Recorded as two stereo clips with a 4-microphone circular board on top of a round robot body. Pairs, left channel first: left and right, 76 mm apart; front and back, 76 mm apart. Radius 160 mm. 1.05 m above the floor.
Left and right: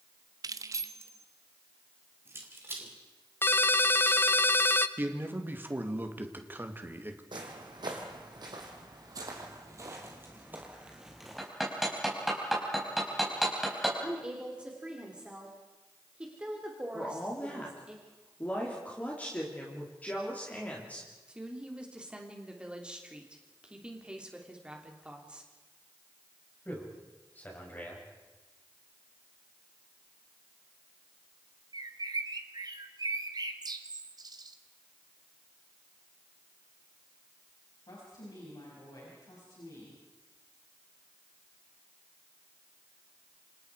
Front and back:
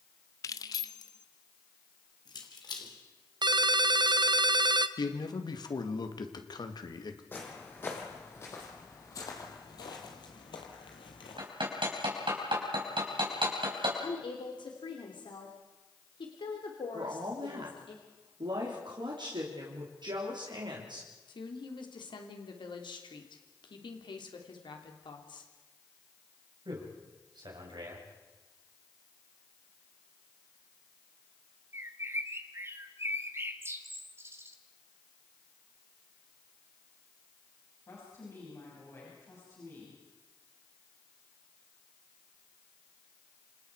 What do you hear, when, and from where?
0.4 s keys jangling: 45° right, 0.5 m; by 4.2 s 25° right, 4.5 m
3.4 s a ringtone: 155° left, 0.7 m
5.0 s a man speaking: 25° right, 2 m
7.3 s footsteps: 65° right, 3.5 m; by 11.5 s 5° left, 2.0 m
11.4 s hammering: straight behind, 4.5 m
14.0 s a woman speaking: 10° right, 3 m
16.9 s a woman speaking: 165° left, 3.5 m
21.3 s a woman speaking: 10° right, 3 m
26.6 s a man speaking: 160° left, 6 m
31.7 s a bird: 120° right, 1.6 m
37.9 s a woman speaking: 55° left, 6.5 m